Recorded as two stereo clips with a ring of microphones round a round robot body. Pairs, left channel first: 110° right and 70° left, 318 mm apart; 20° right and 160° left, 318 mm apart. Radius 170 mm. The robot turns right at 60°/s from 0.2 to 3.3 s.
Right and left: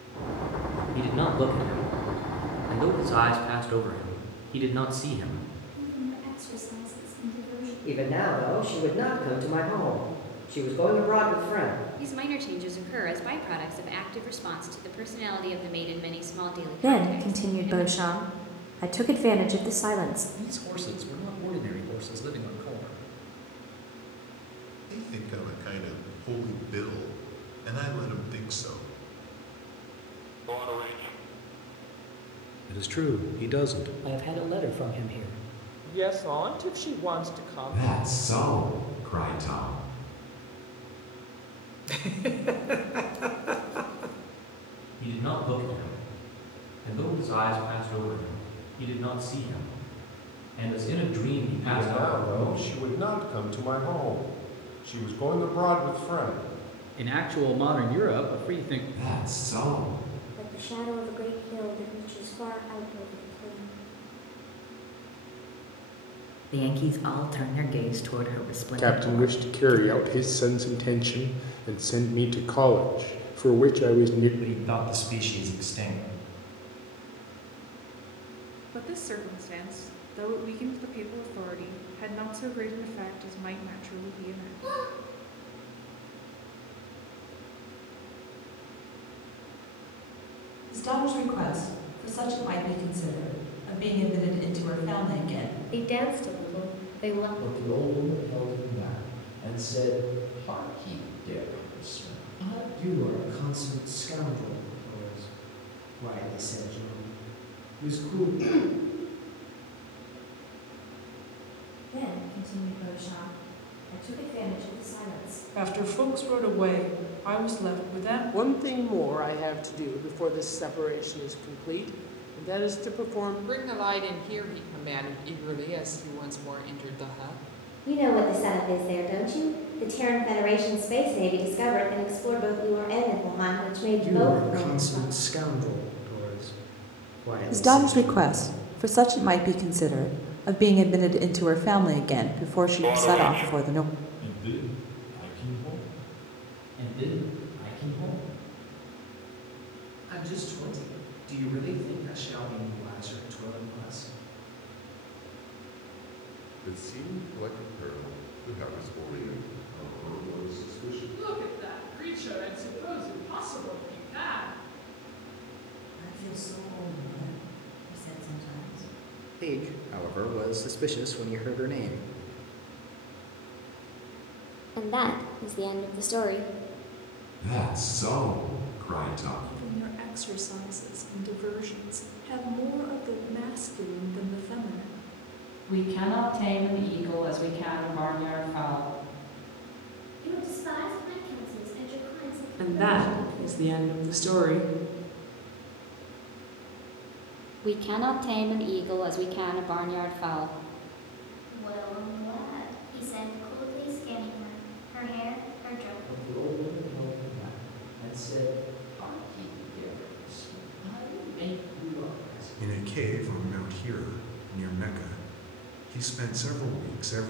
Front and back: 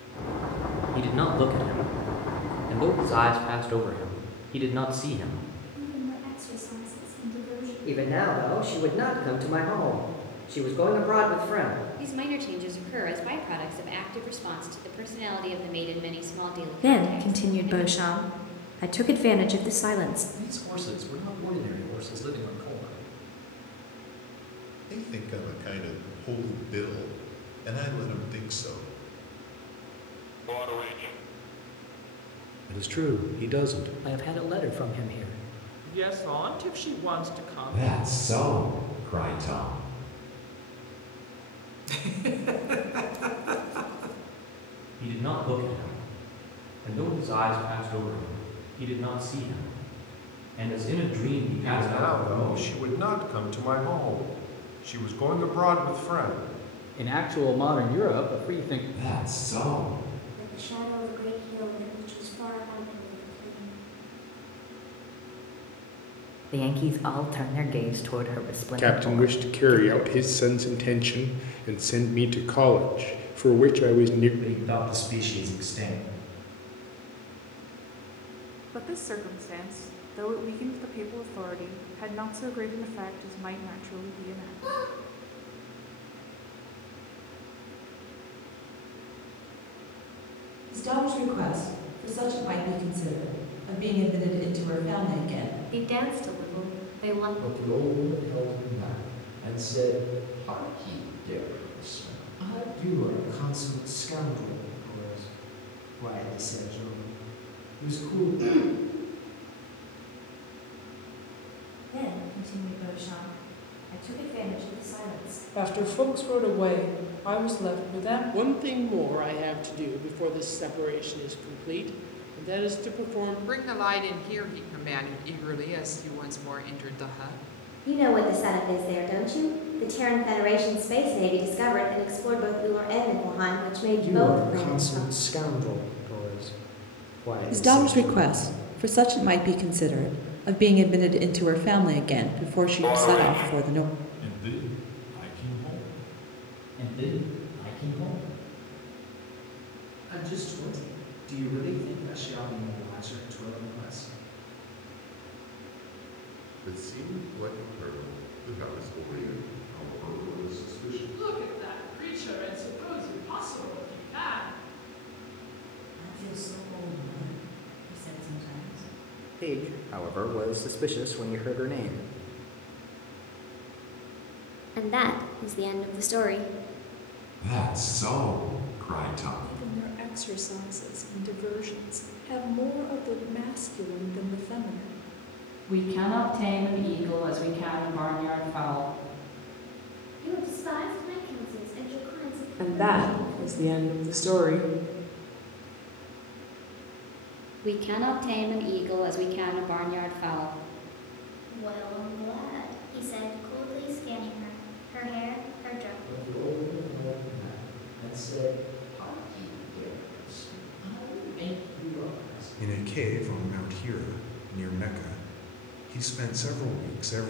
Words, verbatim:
He did not look at him, and though his eyes passed over him, he did not see him. Even more exercises and diversion. Even now, though, she would not come to my home. She was going abroad with friends. These minor changes occur as byproducts of active response to the personality of the maid in many small daily contacts. Then, continued Beauchamp, I took advantage of the silence. These horses were not ordinary horses living on corn. They think I'm a kind of holy bill, and I let them think so. Go out of range. It is true, he doesn't. I have had a letter from him here. Yes, Aunt, if she wants to come. That's so, cried Tom. He did not look at him, and though his eyes passed over him, he did not see him. And as in a dream he passed out. Though she would not come to my home. She was going abroad with friends. In actual modern Europe, a free think. That's so. Like the shadow of a great hill that reaches far out over the plain. The Yankees all turned their gaze toward her resplendent. Captain wished to carry out his son's intention and send me to college, for which I was nearly thought the species extinct. But this circumstance, though it weakened the papal authority, had not so great an effect as might naturally be imagined. His daughter's request for such might be considered, of being admitted into her family again. They danced a little. They laughed. But the old woman held him back and said, "Hark ye, dear Mister, you are a consummate scoundrel, of course," quietly said Jean. He was cool. Then, continued Beauchamp, I took advantage of the silence. After folks rode away, I was left with them. One thing more I have to do before this separation is complete, and that is to perform. Bring the light in here, he commanded eagerly as he once more entered the hut. You know what the setup is there, don't you? The Terran Federation Space Navy discovered and explored both Uller and Niflheim, which made you both planets. Consummate scoundrel, Doris. His daughter's request, for such it might be considered, of being admitted into her family again before she was set off for the north. And then I came home. And then I came home. I'm just twenty. Do you really think I shall be wiser at twelve and less? It seemed like a pearl, but how is oriented? Our pearl is suspicious. Look at that creature and suppose it possible to be bad. I feel so old, Mother, he said sometimes. Age, however, was suspicious when he heard her name. And that is the end of the story. That's so, cried Tom. Even your exercises and diversions have more of the masculine than the feminine. We cannot tame an eagle as we can a barnyard fowl. You have despised my counsels and your crimes. And that is the end of the story. We cannot tame an eagle as we can a barnyard fowl. Well, I'm glad, he said, coldly scanning her, her hair, her dress. But the old woman held him back and said, "Hark ye, dear Mister, I ain't you." In a cave on Mount Hira, near Mecca, he spent several weeks every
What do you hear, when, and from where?
0.9 s a man speaking: 70° right, 1.2 m; by 5.5 s 70° left, 1.2 m
5.8 s a woman speaking: 60° left, 6 m
7.8 s a man speaking: 60° right, 1.6 m
12.0 s a woman speaking: 110° left, 1.4 m
16.8 s a woman speaking: 5° right, 0.9 m
20.3 s a man speaking: 120° left, 1.8 m
24.9 s a man speaking: 40° left, 1.8 m
30.5 s a man speaking: 15° left, 1.0 m
32.7 s a man speaking: 155° right, 1.1 m
34.0 s a man speaking: 10° left, 1.2 m
35.9 s a woman speaking: 140° left, 1.1 m
37.7 s a man speaking: 135° right, 1.8 m
41.9 s a giggle: 155° left, 1.2 m
45.0 s a man speaking: 145° right, 3 m
51.6 s a man speaking: 40° right, 1.8 m
57.0 s a man speaking: 50° left, 1.0 m
58.9 s a man speaking: 45° left, 4.5 m
60.4 s a woman speaking: 165° left, 1.2 m
66.5 s a man speaking: 105° right, 1.3 m
68.8 s a man speaking: 50° right, 0.9 m
74.4 s a man speaking: 100° left, 3 m
78.7 s a woman speaking: 80° left, 1.0 m
84.6 s a squeak: 10° right, 5 m
90.7 s a woman speaking: 140° right, 4.5 m
95.7 s a woman speaking: 175° right, 1.8 m
97.4 s a man speaking: 175° right, 2.5 m
102.8 s a man speaking: 10° left, 4 m
108.4 s throat clearing: 150° right, 2.5 m
111.9 s a woman speaking: 50° right, 2.5 m
115.5 s a woman speaking: 50° left, 1.8 m
118.3 s a woman speaking: straight behind, 1.0 m
123.5 s a woman speaking: straight ahead, 1.2 m
127.9 s a woman speaking: 55° right, 1.6 m
134.0 s a man speaking: 45° left, 1.8 m
137.5 s a woman speaking: 135° left, 0.9 m
142.8 s a man speaking: 40° left, 1.0 m
144.2 s a man speaking: 40° right, 3 m
146.8 s a man speaking: 40° left, 2 m
150.1 s a man speaking: 85° left, 6.5 m
156.7 s a man speaking: 160° right, 1.7 m
159.1 s a man speaking: 5° right, 4 m
161.1 s a woman speaking: 5° left, 4.5 m
166.0 s a woman speaking: 150° right, 2.5 m
169.4 s a man speaking: 80° left, 1.2 m
174.8 s a woman speaking: 45° right, 1.0 m
177.4 s a man speaking: 65° right, 3.5 m
179.4 s a woman speaking: 30° left, 1.6 m
185.7 s a woman speaking: 110° right, 3.5 m
190.2 s a woman speaking: 70° left, 6 m
192.6 s a woman speaking: 80° left, 1.4 m
197.6 s a woman speaking: 125° left, 1.4 m
201.5 s a woman speaking: 75° right, 3 m
206.0 s a man speaking: 20° left, 5.5 m
212.6 s a man speaking: 30° left, 1.7 m